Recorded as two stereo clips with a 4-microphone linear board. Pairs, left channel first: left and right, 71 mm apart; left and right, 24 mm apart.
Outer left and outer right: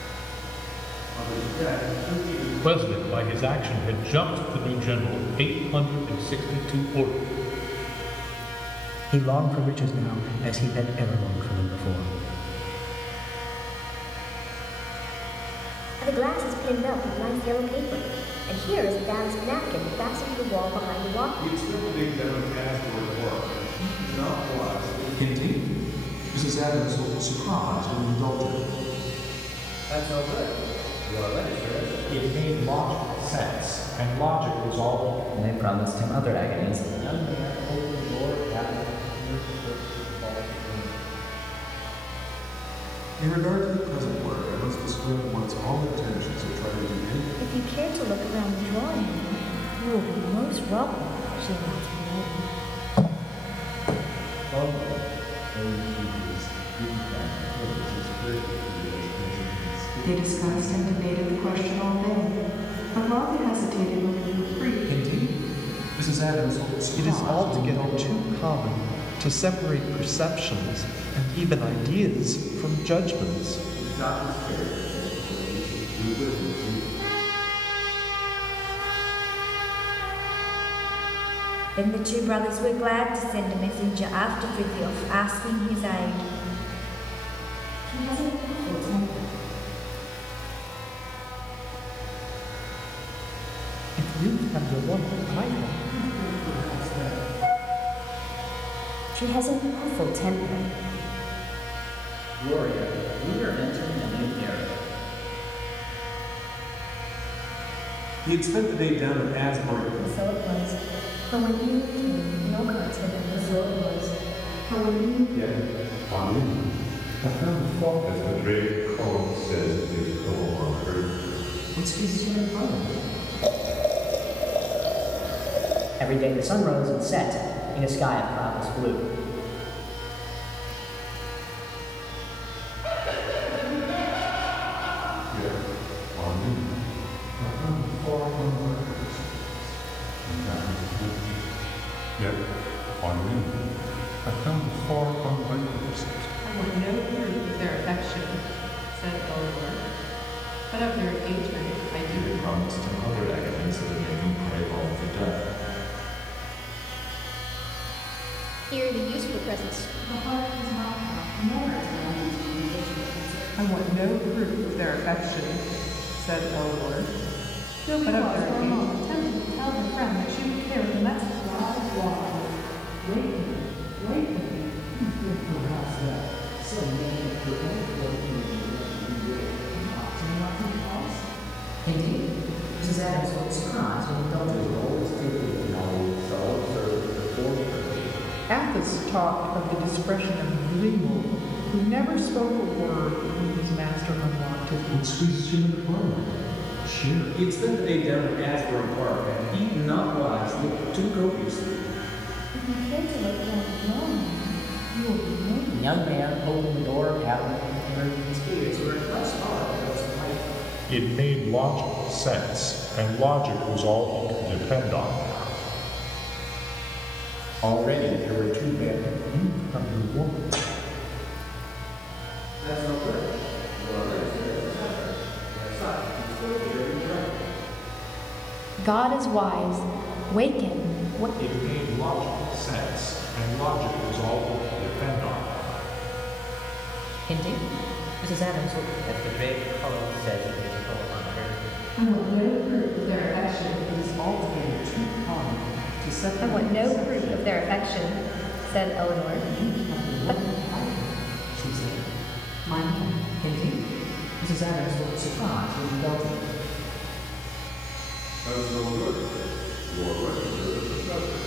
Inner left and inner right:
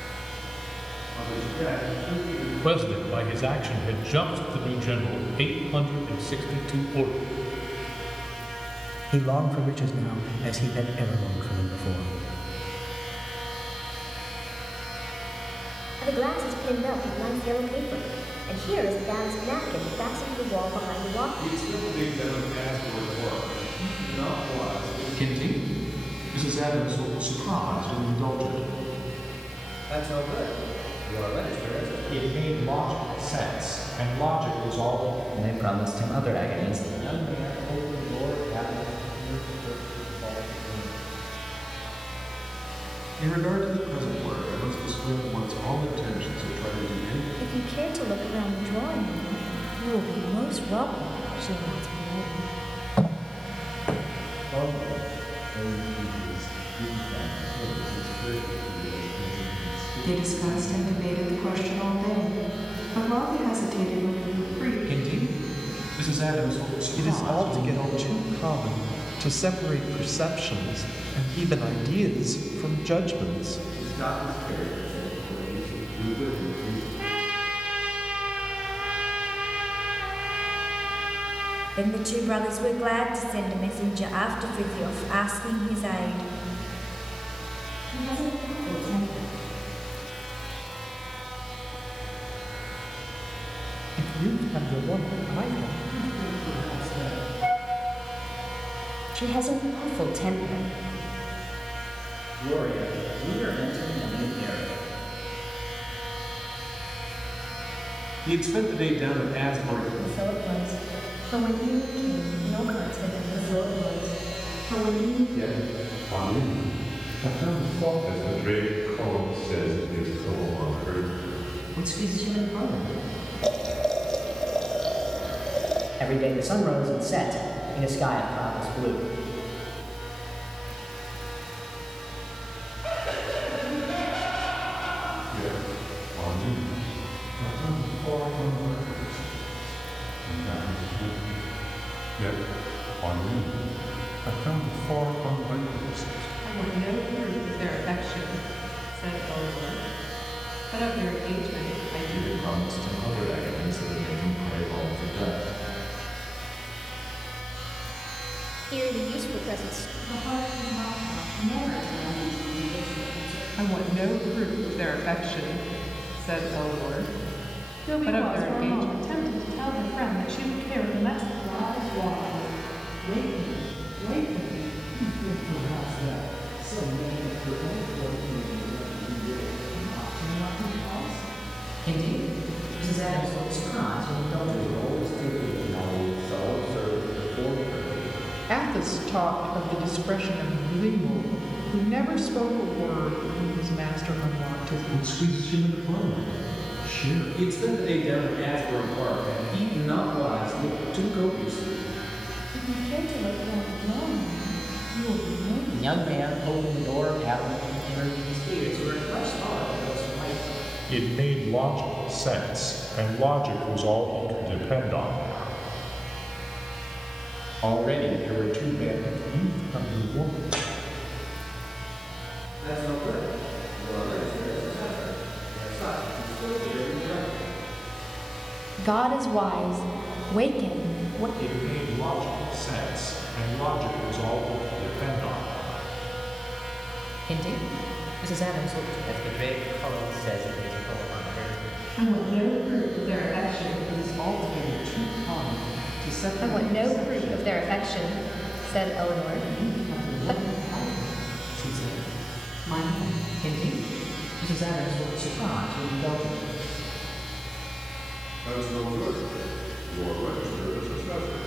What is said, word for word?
Wesley, by his action, had jumped the new general eight hundred sixty-two orders. He longed for riches now as he had ever longed for them before. The glass is pinned up with nice yellow paper, and here is a damask napkin fastened to the wall behind the locker. It's no big down password work. He did not realize it. Indeed. Missus Evans was surprised when he rolled it. That's no good. You are registered. It made logical sense, and logic was all. And they promised him other agonies. The young man opened the door and in regard to the present work, I must disclose one's all intention to try to begin. If you care to look around the drawing room, you will be most welcome, she wants to be ready. Oh, they discussed and debated the question all day, but while they hesitated when we were free. Indeed. Missus Adams, it is altogether too common to separate perceptions and even ideas from judgments. Then the two brothers were glad to send a messenger after Frithiof, asking his aid. He has a difficult temper. If you have the one I have, she has an awful temper. Gloria, we are entering a new era. He had spent the day down at Asbury. So it was. For when you came, no consequence. So it was. For when you... Yet, on me, I found the fault as the great call says is go on earth. What's his problem? Every day the sun rose and set in a sky of cloudless blue. Athos talked of the discretion of Grimaud, who never spoke a word when his master unlocked his room. Squeezes him in the parlor. Sure. He had spent the day down at Asbury Park, and he did not realize looked too copiously. If you care to look down the drawing, you will be made. The young man opened the door of cabinet and entered his ears were much hard to those lights. It made logical sense, and logic was all he could depend on. Already there were two men, you from the woman. That's no good. God is wise. Waken. What it made logical sense, and logic was all we could depend on. Indeed. Missus Adams looked at the great color says it is full of unfair. I want no proof of their affection is altogether too common. I want no proof of their affection, said Eleanor. But she said, mine, indeed. Missus Adams looked surprised when he felt it. That's no good. You are registered as a suspect.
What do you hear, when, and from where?
1.1 s a man speaking: 5° right (ahead or behind), 2.5 m; by 2.5 s 30° right (ahead or behind), 3.5 m
2.6 s a man speaking: 15° right (ahead or behind), 1.1 m
9.1 s a man speaking: 10° left (ahead or behind), 0.9 m
16.0 s a woman speaking: 5° left (ahead or behind), 1.1 m
21.4 s a man speaking: 10° left (ahead or behind), 4 m
25.2 s a woman speaking: 55° right (ahead or behind), 2 m
29.9 s a man speaking: 20° left (ahead or behind), 1.4 m
32.1 s a man speaking: 25° right (ahead or behind), 1.7 m
35.4 s a man speaking: 30° right (ahead or behind), 1.1 m
36.9 s a man speaking: 25° left (ahead or behind), 1.2 m
43.2 s a man speaking: 55° right (ahead or behind), 1.8 m
47.4 s a woman speaking: 20° right (ahead or behind), 0.9 m
53.0 s footsteps: 60° left (ahead or behind), 0.6 m; by 54.0 s 80° left, 1.2 m
54.5 s a man speaking: centre (ahead or behind), 1.3 m
60.0 s a woman speaking: 15° right (ahead or behind), 2 m
64.9 s a woman speaking: 45° right (ahead or behind), 1.9 m
67.0 s a man speaking: 10° right (ahead or behind), 0.9 m
73.8 s a man speaking: 15° left (ahead or behind), 3 m
77.0 s a trumpet: 65° right (ahead or behind), 0.9 m
81.8 s a woman speaking: 15° right (ahead or behind), 1.1 m
87.9 s a woman speaking: 70° right (ahead or behind), 4 m
94.0 s a man speaking: 5° right (ahead or behind), 1.0 m
95.9 s a man speaking: 5° left (ahead or behind), 3 m
97.4 s a flute: 60° right (ahead or behind), 1.3 m
99.2 s a woman speaking: 35° right (ahead or behind), 1.1 m
102.4 s a man speaking: 10° right (ahead or behind), 3 m
108.3 s a man speaking: 40° right (ahead or behind), 1.8 m
110.0 s a woman speaking: 40° right (ahead or behind), 1.4 m
113.3 s a woman speaking: 65° right (ahead or behind), 3 m
115.3 s a man speaking: 30° right (ahead or behind), 4.5 m
118.0 s a man speaking: 35° left (ahead or behind), 5 m
121.8 s a man speaking: 50° right (ahead or behind), 2.5 m
123.4 s boiling: 30° left (ahead or behind), 0.8 m
126.0 s a man speaking: 5° right (ahead or behind), 1.1 m
132.8 s laughter: 20° left (ahead or behind), 1.5 m
135.3 s a man speaking: centre (ahead or behind), 2.5 m
142.2 s a man speaking: 5° left (ahead or behind), 1.4 m
146.4 s a woman speaking: centre (ahead or behind), 2.5 m
152.1 s a man speaking: 5° left (ahead or behind), 2 m
158.7 s a woman speaking: 10° left (ahead or behind), 0.9 m
160.0 s a woman speaking: 40° left (ahead or behind), 3 m
161.3 s a woman speaking: 30° right (ahead or behind), 4 m
163.6 s a woman speaking: 45° left (ahead or behind), 1.5 m
167.9 s a woman speaking: 35° left (ahead or behind), 1.9 m
171.3 s a woman speaking: 25° right (ahead or behind), 4.5 m
174.9 s a man speaking: 25° right (ahead or behind), 2.5 m
181.8 s a woman speaking: 40° left (ahead or behind), 4 m
184.5 s a man speaking: 10° right (ahead or behind), 3.5 m
188.5 s a woman speaking: 30° right (ahead or behind), 1.4 m
194.9 s a man speaking: 55° left (ahead or behind), 2 m
197.3 s a man speaking: 10° right (ahead or behind), 4.5 m
202.5 s a woman speaking: 30° right (ahead or behind), 1.2 m
205.7 s a man speaking: 35° right (ahead or behind), 1.2 m
208.3 s a man speaking: 45° left (ahead or behind), 3.5 m
210.9 s a man speaking: 5° right (ahead or behind), 1.0 m
217.6 s a man speaking: 35° left (ahead or behind), 1.9 m
219.0 s a man speaking: 20° right (ahead or behind), 1.1 m
220.5 s tearing paper: 45° right (ahead or behind), 2.5 m
222.6 s a man speaking: 25° left (ahead or behind), 4.5 m
228.8 s a woman speaking: centre (ahead or behind), 1.0 m
231.4 s a man speaking: 15° left (ahead or behind), 2.5 m
237.3 s a woman speaking: 15° right (ahead or behind), 0.9 m
239.1 s a man speaking: 25° right (ahead or behind), 1.6 m
242.0 s a woman speaking: 65° left (ahead or behind), 3 m
243.9 s a man speaking: 40° left (ahead or behind), 1.5 m
246.4 s a woman speaking: 20° left (ahead or behind), 1.4 m
249.3 s a man speaking: 10° left (ahead or behind), 2.5 m
253.4 s a woman speaking: 40° left (ahead or behind), 1.3 m
258.4 s a man speaking: 20° right (ahead or behind), 4.5 m